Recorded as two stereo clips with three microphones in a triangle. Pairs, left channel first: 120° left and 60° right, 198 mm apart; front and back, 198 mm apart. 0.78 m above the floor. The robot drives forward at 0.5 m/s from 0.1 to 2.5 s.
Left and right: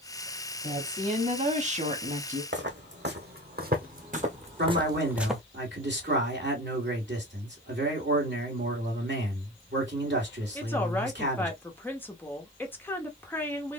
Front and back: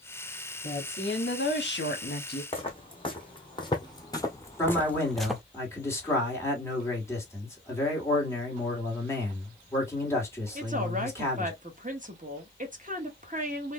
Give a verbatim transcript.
That's the end of those short nephews. From my window, I could descry, at no great distance, a very ordinary mortal of a man, working industriously. It's all right to fight for principle. It's kind of praying with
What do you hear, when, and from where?
0.6 s a woman speaking: 5° right, 1.8 m; by 2.4 s 15° right, 1.0 m
2.5 s footsteps: 60° right, 1.7 m; by 5.4 s 165° left, 0.7 m
4.6 s a man speaking: 75° right, 2.5 m
10.6 s a woman speaking: 165° right, 1.1 m